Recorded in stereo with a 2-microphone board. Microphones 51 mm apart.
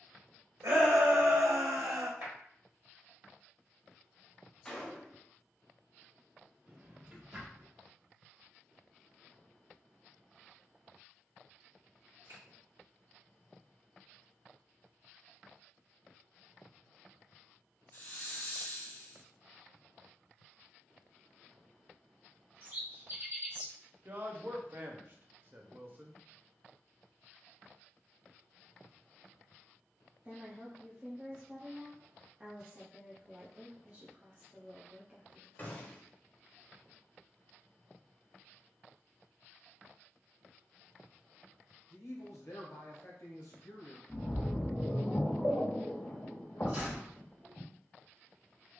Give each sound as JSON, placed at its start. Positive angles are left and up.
{"t": 0.6, "sound": "a shout", "side_deg": -80, "distance_m": 1.7}
{"t": 2.2, "sound": "a clap", "side_deg": -45, "distance_m": 1.4}
{"t": 4.7, "sound": "a gunshot", "side_deg": 10, "distance_m": 0.5}
{"t": 6.7, "sound": "a drawer", "side_deg": -30, "distance_m": 1.0}
{"t": 12.3, "sound": "a finger snap", "side_deg": -80, "distance_m": 1.7}
{"t": 17.9, "sound": "a hiss", "side_deg": 40, "distance_m": 0.6}
{"t": 22.6, "sound": "a bird", "side_deg": -40, "distance_m": 1.1}
{"t": 24.1, "sound": "a man speaking", "side_deg": -40, "distance_m": 0.6}
{"t": 30.2, "sound": "a woman speaking", "side_deg": -25, "distance_m": 0.6}
{"t": 35.6, "sound": "a gunshot", "side_deg": 35, "distance_m": 0.8}
{"t": 41.9, "sound": "a man speaking", "side_deg": 80, "distance_m": 1.2}
{"t": 44.1, "sound": "a splash", "side_deg": 40, "distance_m": 1.3}
{"t": 46.7, "sound": "a door slam", "side_deg": -35, "distance_m": 1.5}